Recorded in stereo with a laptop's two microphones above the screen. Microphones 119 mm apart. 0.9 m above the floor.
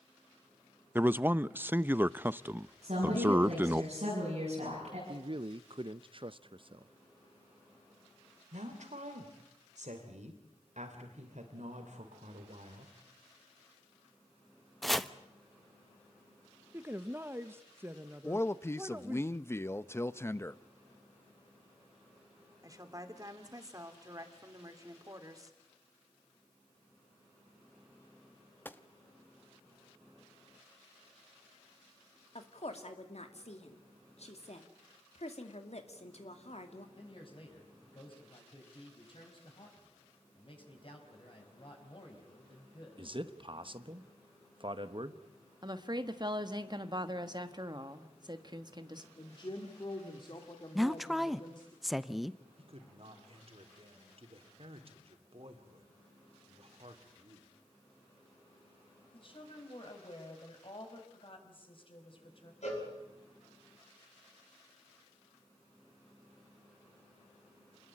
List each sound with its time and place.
0.9 s a man speaking: 15° right (ahead or behind), 0.5 m
2.8 s a woman speaking: 65° right (ahead or behind), 8.5 m
5.1 s a man speaking: 45° right (ahead or behind), 0.6 m
8.5 s a woman speaking: 85° right, 2.5 m
14.8 s chopping: centre (ahead or behind), 0.9 m
16.7 s a woman speaking: 20° right (ahead or behind), 0.8 m
18.2 s a man speaking: 20° left (ahead or behind), 0.8 m
22.6 s a woman speaking: 30° right (ahead or behind), 3 m
28.6 s a gunshot: 15° left (ahead or behind), 1.1 m
32.4 s a woman speaking: 65° left (ahead or behind), 2.5 m
37.0 s a man speaking: 45° left (ahead or behind), 5 m
43.0 s a man speaking: 45° right (ahead or behind), 1.0 m
45.6 s a woman speaking: 35° right (ahead or behind), 1.3 m
49.2 s a woman speaking: 40° left (ahead or behind), 1.9 m
50.8 s a woman speaking: centre (ahead or behind), 0.8 m
52.6 s a man speaking: 55° right (ahead or behind), 3.5 m
59.1 s a woman speaking: 50° left (ahead or behind), 5.5 m
62.6 s a cowbell: 70° left (ahead or behind), 7 m